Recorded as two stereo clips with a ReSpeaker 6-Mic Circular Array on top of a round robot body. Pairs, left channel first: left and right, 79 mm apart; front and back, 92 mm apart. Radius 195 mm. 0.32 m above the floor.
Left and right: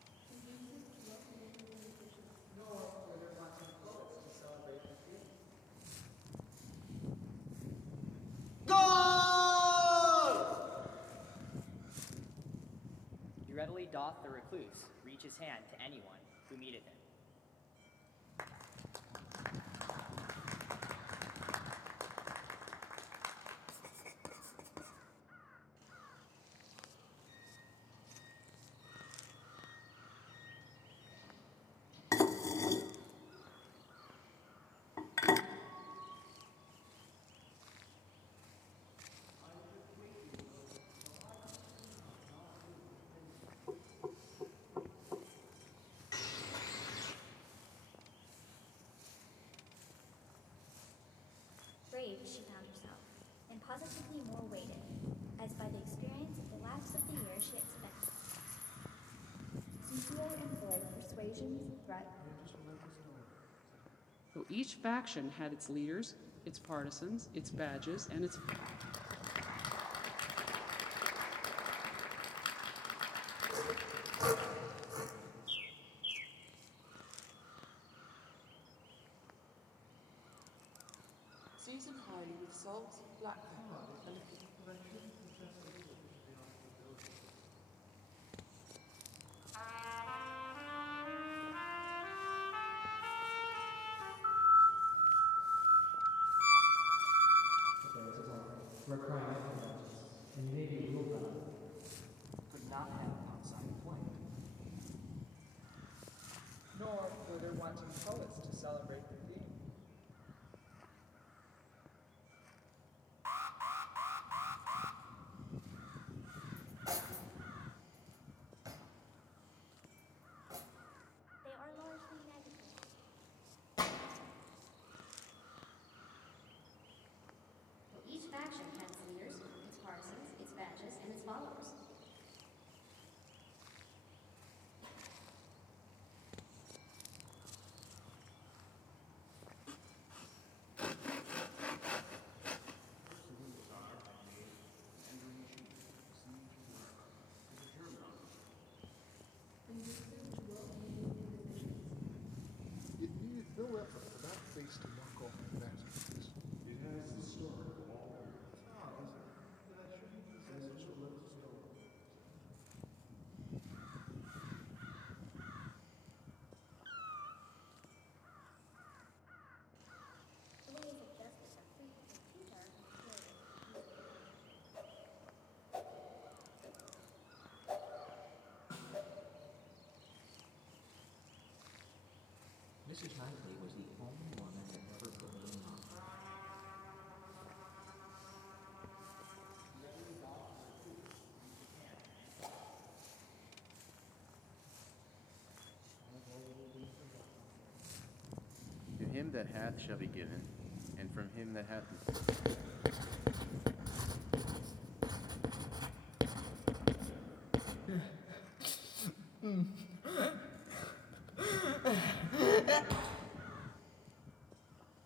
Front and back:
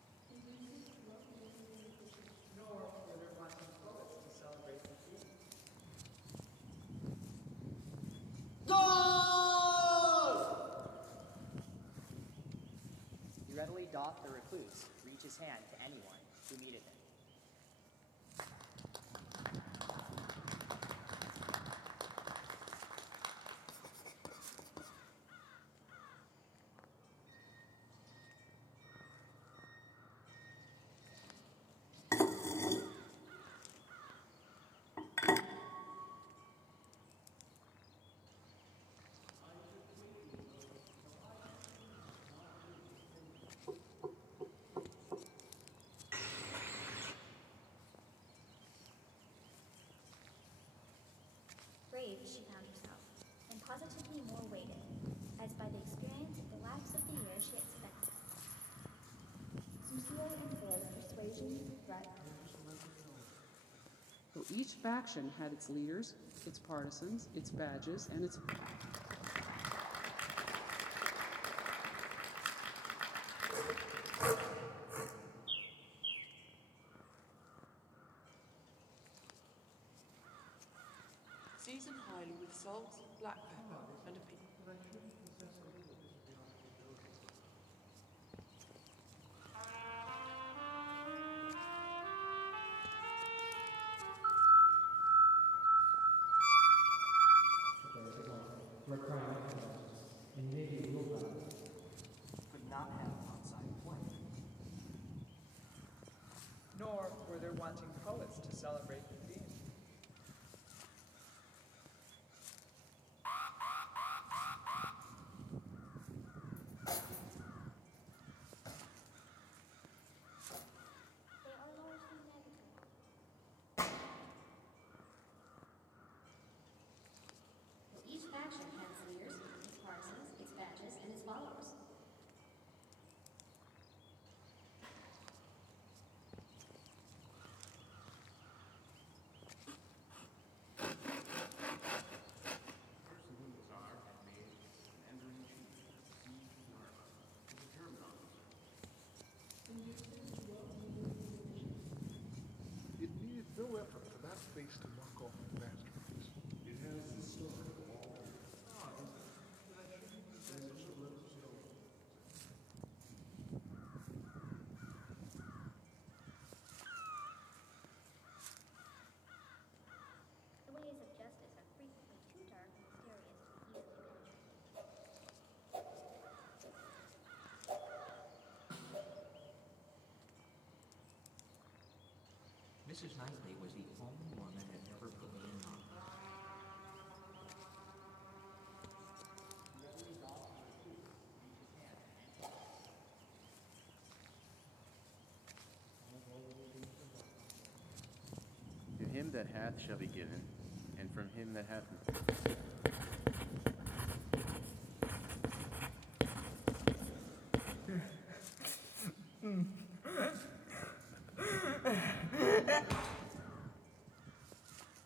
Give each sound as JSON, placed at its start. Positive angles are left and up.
{"t": 0.3, "sound": "a woman speaking", "azimuth_deg": -155, "distance_m": 6.5}
{"t": 2.5, "sound": "a woman speaking", "azimuth_deg": -125, "distance_m": 8.5}
{"t": 8.7, "sound": "a shout", "azimuth_deg": 10, "distance_m": 3.0}
{"t": 13.5, "sound": "a man speaking", "azimuth_deg": 145, "distance_m": 1.2}
{"t": 18.4, "sound": "a clap", "azimuth_deg": -145, "distance_m": 1.4}
{"t": 23.7, "sound": "writing", "azimuth_deg": -35, "distance_m": 1.4}
{"t": 27.1, "sound": "a microwave", "azimuth_deg": 135, "distance_m": 9.0}
{"t": 32.1, "sound": "dishes clattering", "azimuth_deg": 50, "distance_m": 0.9}
{"t": 35.5, "sound": "a flute", "azimuth_deg": -150, "distance_m": 3.5}
{"t": 39.4, "sound": "a woman speaking", "azimuth_deg": 155, "distance_m": 5.5}
{"t": 43.7, "sound": "knocking", "azimuth_deg": -155, "distance_m": 1.0}
{"t": 46.1, "sound": "a bird", "azimuth_deg": 120, "distance_m": 1.8}
{"t": 51.9, "sound": "a woman speaking", "azimuth_deg": 130, "distance_m": 2.0}
{"t": 56.9, "sound": "a rattle", "azimuth_deg": 180, "distance_m": 8.0}
{"t": 59.8, "sound": "a woman speaking", "azimuth_deg": 40, "distance_m": 2.5}
{"t": 62.2, "sound": "a man speaking", "azimuth_deg": 105, "distance_m": 4.0}
{"t": 64.3, "sound": "a woman speaking", "azimuth_deg": -10, "distance_m": 0.9}
{"t": 68.5, "sound": "a clap", "azimuth_deg": 110, "distance_m": 4.0}
{"t": 73.5, "sound": "sawing", "azimuth_deg": -115, "distance_m": 2.5}
{"t": 75.5, "sound": "a bird", "azimuth_deg": -160, "distance_m": 1.1}
{"t": 81.6, "sound": "a woman speaking", "azimuth_deg": -85, "distance_m": 2.5}
{"t": 83.3, "sound": "a man speaking", "azimuth_deg": 145, "distance_m": 7.5}
{"t": 89.5, "sound": "a trumpet", "azimuth_deg": 180, "distance_m": 2.5}
{"t": 94.2, "sound": "a siren", "azimuth_deg": -125, "distance_m": 6.0}
{"t": 96.4, "sound": "a violin", "azimuth_deg": -60, "distance_m": 1.6}
{"t": 97.8, "sound": "a man speaking", "azimuth_deg": -145, "distance_m": 6.0}
{"t": 102.5, "sound": "a man speaking", "azimuth_deg": -65, "distance_m": 3.5}
{"t": 106.7, "sound": "a woman speaking", "azimuth_deg": -90, "distance_m": 2.0}
{"t": 113.2, "sound": "an alarm", "azimuth_deg": -60, "distance_m": 1.4}
{"t": 116.6, "sound": "cutlery clinking", "azimuth_deg": -50, "distance_m": 1.7}
{"t": 121.4, "sound": "a woman speaking", "azimuth_deg": 5, "distance_m": 2.5}
{"t": 123.8, "sound": "a gunshot", "azimuth_deg": 55, "distance_m": 2.0}
{"t": 127.9, "sound": "a woman speaking", "azimuth_deg": -160, "distance_m": 5.0}
{"t": 134.8, "sound": "a gunshot", "azimuth_deg": -100, "distance_m": 5.5}
{"t": 139.7, "sound": "sawing", "azimuth_deg": 45, "distance_m": 1.3}
{"t": 142.9, "sound": "a man speaking", "azimuth_deg": -115, "distance_m": 4.5}
{"t": 149.7, "sound": "a woman speaking", "azimuth_deg": 165, "distance_m": 8.0}
{"t": 153.0, "sound": "a man speaking", "azimuth_deg": 75, "distance_m": 1.5}
{"t": 156.6, "sound": "a man speaking", "azimuth_deg": -120, "distance_m": 8.5}
{"t": 158.4, "sound": "a man speaking", "azimuth_deg": -90, "distance_m": 4.5}
{"t": 160.5, "sound": "a man speaking", "azimuth_deg": -100, "distance_m": 6.0}
{"t": 166.8, "sound": "a cat meowing", "azimuth_deg": -120, "distance_m": 0.7}
{"t": 170.7, "sound": "a woman speaking", "azimuth_deg": 80, "distance_m": 2.5}
{"t": 173.7, "sound": "a whoosh", "azimuth_deg": 170, "distance_m": 3.0}
{"t": 178.7, "sound": "a snare drum", "azimuth_deg": 140, "distance_m": 6.0}
{"t": 182.8, "sound": "a man speaking", "azimuth_deg": -90, "distance_m": 3.5}
{"t": 185.9, "sound": "a trumpet", "azimuth_deg": -150, "distance_m": 5.0}
{"t": 189.7, "sound": "a man speaking", "azimuth_deg": 120, "distance_m": 5.0}
{"t": 192.4, "sound": "a pop", "azimuth_deg": 180, "distance_m": 7.5}
{"t": 196.0, "sound": "a man speaking", "azimuth_deg": -125, "distance_m": 7.5}
{"t": 199.0, "sound": "a man speaking", "azimuth_deg": -130, "distance_m": 0.9}
{"t": 202.1, "sound": "writing", "azimuth_deg": -110, "distance_m": 0.9}
{"t": 207.9, "sound": "crying", "azimuth_deg": 65, "distance_m": 0.7}
{"t": 212.9, "sound": "a gunshot", "azimuth_deg": -85, "distance_m": 0.7}